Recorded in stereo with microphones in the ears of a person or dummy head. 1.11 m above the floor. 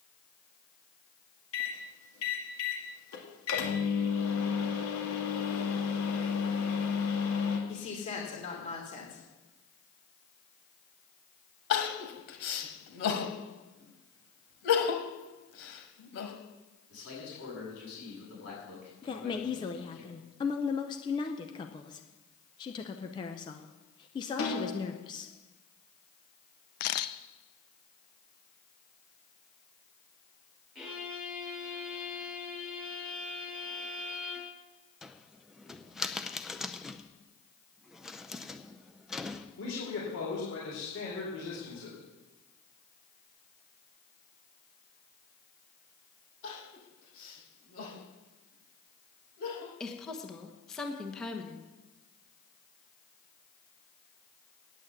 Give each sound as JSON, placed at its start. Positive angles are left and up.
{"t": 1.5, "sound": "a microwave", "side_deg": 80, "distance_m": 2.0}
{"t": 7.7, "sound": "a woman speaking", "side_deg": 40, "distance_m": 2.5}
{"t": 11.7, "sound": "crying", "side_deg": 60, "distance_m": 1.6}
{"t": 16.9, "sound": "a man speaking", "side_deg": 80, "distance_m": 7.5}
{"t": 19.0, "sound": "a woman speaking", "side_deg": 25, "distance_m": 0.7}
{"t": 24.4, "sound": "a snare drum", "side_deg": 70, "distance_m": 2.5}
{"t": 26.8, "sound": "a camera shutter", "side_deg": 55, "distance_m": 0.5}
{"t": 30.8, "sound": "a violin", "side_deg": -5, "distance_m": 5.0}
{"t": 35.0, "sound": "a cupboard door", "side_deg": 0, "distance_m": 0.5}
{"t": 39.6, "sound": "a man speaking", "side_deg": 70, "distance_m": 3.5}
{"t": 46.4, "sound": "crying", "side_deg": 80, "distance_m": 7.5}
{"t": 49.8, "sound": "a woman speaking", "side_deg": 0, "distance_m": 1.2}